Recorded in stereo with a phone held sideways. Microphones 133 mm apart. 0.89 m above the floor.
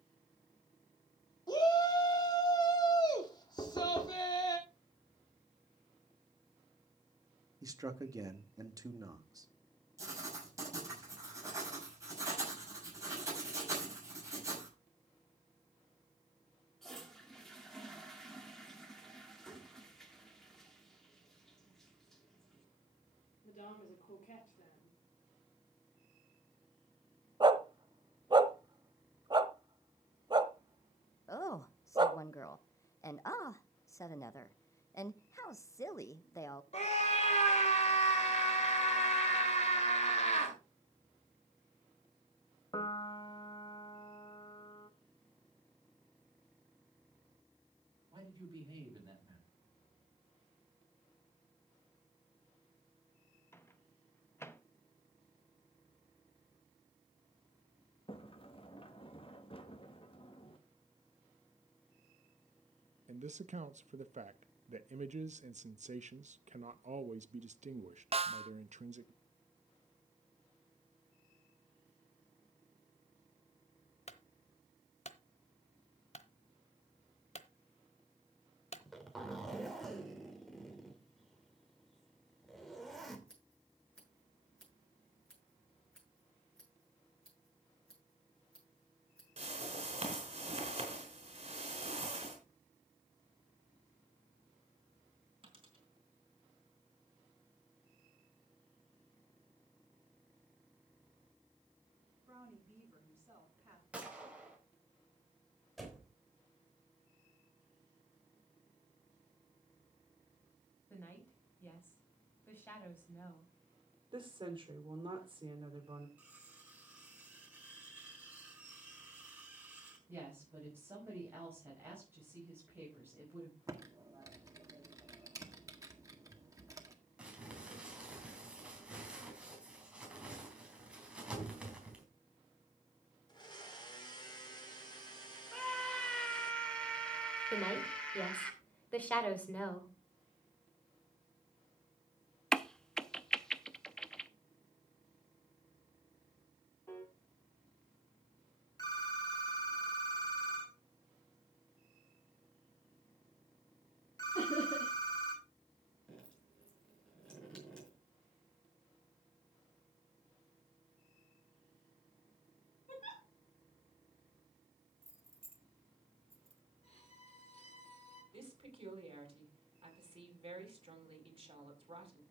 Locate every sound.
1.5 s a shout: 30° left (ahead or behind), 2 m
3.6 s knocking: 35° left (ahead or behind), 2 m
7.6 s a man speaking: 25° right (ahead or behind), 1.5 m
10.0 s writing: 25° right (ahead or behind), 6 m
16.8 s a toilet flushing: 5° left (ahead or behind), 2.5 m
23.4 s a woman speaking: 75° left (ahead or behind), 2.5 m
27.4 s a dog barking: 35° right (ahead or behind), 1.1 m
31.3 s a woman speaking: 25° left (ahead or behind), 0.6 m
36.7 s a scream: 55° left (ahead or behind), 4.5 m
42.7 s a piano: 35° left (ahead or behind), 1.0 m
48.1 s a man speaking: 30° right (ahead or behind), 6 m
53.5 s a microwave: 20° left (ahead or behind), 0.8 m
58.1 s a sliding door: 40° left (ahead or behind), 1.1 m
63.1 s a man speaking: 60° right (ahead or behind), 0.6 m
68.1 s a snare drum: 50° right (ahead or behind), 0.6 m
74.1 s a clunk: 55° left (ahead or behind), 0.9 m
78.7 s a zipper: centre (ahead or behind), 2.5 m
83.3 s scissors: 5° left (ahead or behind), 8 m
89.4 s a whoosh: 50° right (ahead or behind), 4.5 m
95.4 s a dropped coin: 45° right (ahead or behind), 3.5 m
102.3 s a woman speaking: 15° right (ahead or behind), 7.5 m
103.9 s a gunshot: 10° right (ahead or behind), 4 m
105.8 s a door slam: centre (ahead or behind), 3.5 m
110.9 s a woman speaking: 15° left (ahead or behind), 5 m
114.1 s a woman speaking: 30° right (ahead or behind), 2.5 m
116.2 s cutlery clinking: 10° right (ahead or behind), 4 m
120.1 s a woman speaking: 15° right (ahead or behind), 6 m
123.7 s typing on a keyboard: 25° right (ahead or behind), 1.7 m
127.2 s crumpling: 10° right (ahead or behind), 3.5 m
133.3 s a blender: 35° left (ahead or behind), 3 m
135.5 s a scream: 5° left (ahead or behind), 2.5 m
137.5 s a woman speaking: 10° left (ahead or behind), 3 m
142.5 s a crack: 5° left (ahead or behind), 0.6 m
146.9 s a piano: 20° left (ahead or behind), 3 m
148.8 s a phone ringing: 30° left (ahead or behind), 3.5 m
154.3 s laughter: 20° left (ahead or behind), 2.5 m
156.1 s dripping: 5° left (ahead or behind), 6 m
162.9 s a giggle: 60° left (ahead or behind), 4.5 m
165.0 s keys jangling: 45° right (ahead or behind), 2 m
166.8 s a violin: 50° left (ahead or behind), 4.5 m
168.3 s a woman speaking: 40° right (ahead or behind), 5 m